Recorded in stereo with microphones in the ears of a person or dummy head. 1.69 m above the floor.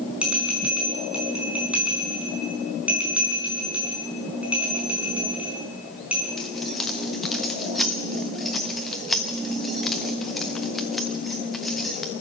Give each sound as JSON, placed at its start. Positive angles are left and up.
{"t": 0.2, "sound": "a bell", "side_deg": -5, "distance_m": 4.5}
{"t": 6.4, "sound": "keys jangling", "side_deg": 0, "distance_m": 1.3}